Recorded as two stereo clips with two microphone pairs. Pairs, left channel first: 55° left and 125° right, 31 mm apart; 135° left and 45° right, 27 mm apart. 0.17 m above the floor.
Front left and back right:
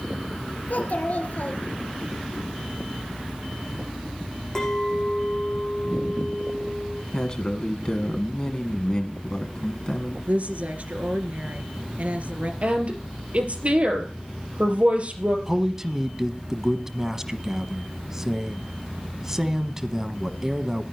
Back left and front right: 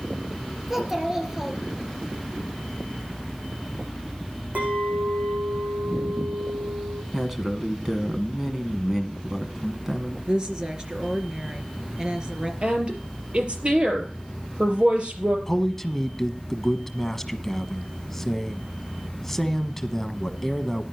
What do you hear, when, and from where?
0.7 s a child speaking: 35° left, 2.5 m
4.5 s a clink: 20° right, 6.5 m
7.1 s a man speaking: 25° left, 1.9 m
10.3 s a woman speaking: 100° right, 3 m
12.6 s a woman speaking: 85° right, 3.5 m
15.5 s a man speaking: 165° right, 1.0 m